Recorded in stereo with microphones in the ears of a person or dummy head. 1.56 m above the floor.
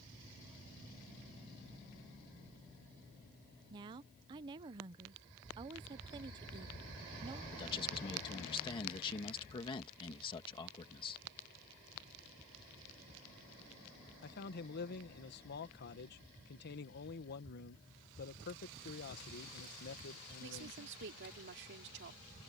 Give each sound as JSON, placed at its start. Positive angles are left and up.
{"t": 3.7, "sound": "a woman speaking", "side_deg": -25}
{"t": 7.5, "sound": "a man speaking", "side_deg": 25}
{"t": 14.2, "sound": "a man speaking", "side_deg": 55}
{"t": 20.4, "sound": "a woman speaking", "side_deg": -65}